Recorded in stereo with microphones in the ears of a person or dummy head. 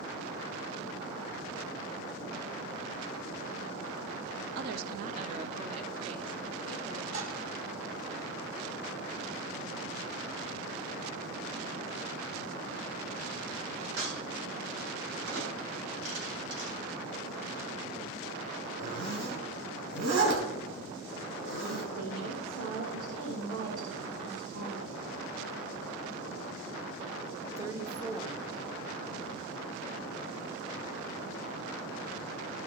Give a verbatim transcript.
Others cannot utter a poetic phrase. thirty-four.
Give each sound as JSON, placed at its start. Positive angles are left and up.
{"t": 4.5, "sound": "a woman speaking", "side_deg": -60, "distance_m": 0.8}
{"t": 7.1, "sound": "dishes clattering", "side_deg": -45, "distance_m": 3.0}
{"t": 14.0, "sound": "a crack", "side_deg": -80, "distance_m": 7.5}
{"t": 18.8, "sound": "a zipper", "side_deg": -70, "distance_m": 8.0}
{"t": 21.9, "sound": "a woman speaking", "side_deg": -60, "distance_m": 6.5}
{"t": 27.6, "sound": "a woman speaking", "side_deg": -15, "distance_m": 2.5}